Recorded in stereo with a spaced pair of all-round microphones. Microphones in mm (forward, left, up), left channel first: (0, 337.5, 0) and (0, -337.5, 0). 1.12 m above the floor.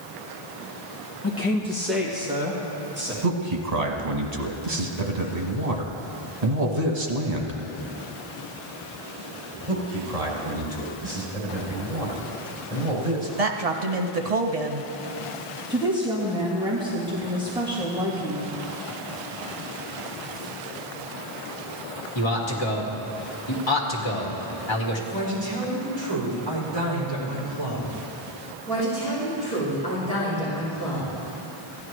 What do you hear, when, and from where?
1.2 s a man speaking: 30° left (ahead or behind), 0.8 m; by 3.1 s 20° right (ahead or behind), 2.5 m
3.2 s a man speaking: 75° right (ahead or behind), 1.3 m
9.7 s a man speaking: 65° right (ahead or behind), 3 m
13.4 s a man speaking: 65° right (ahead or behind), 1.0 m
15.7 s a woman speaking: 5° right (ahead or behind), 1.7 m
22.1 s a man speaking: 40° left (ahead or behind), 2 m
25.1 s a woman speaking: 40° right (ahead or behind), 4 m
28.7 s a woman speaking: 10° left (ahead or behind), 4.5 m